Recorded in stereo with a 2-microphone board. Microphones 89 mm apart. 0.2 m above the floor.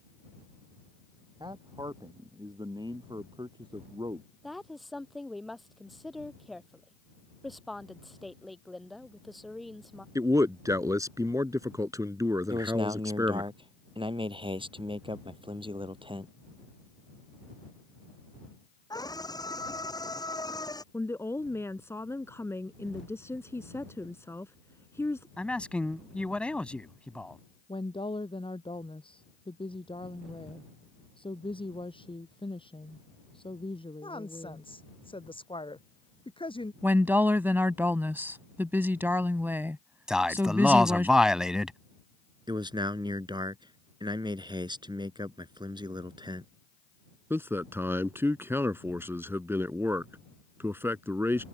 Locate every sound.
1.4 s a man speaking: 55° right (ahead or behind); by 4.3 s 60° right (ahead or behind)
4.4 s a woman speaking: centre (ahead or behind)
10.2 s a man speaking: 40° right (ahead or behind)
12.5 s a man speaking: 70° right (ahead or behind)
18.9 s a scream: 45° left (ahead or behind)
20.9 s a woman speaking: 30° left (ahead or behind)
25.4 s a man speaking: 15° left (ahead or behind)
27.7 s a woman speaking: 75° left (ahead or behind)
34.0 s a woman speaking: 75° left (ahead or behind)
36.8 s a woman speaking: 25° right (ahead or behind)
40.1 s a man speaking: 10° right (ahead or behind)
42.5 s a man speaking: 60° right (ahead or behind)
47.3 s a man speaking: 25° right (ahead or behind)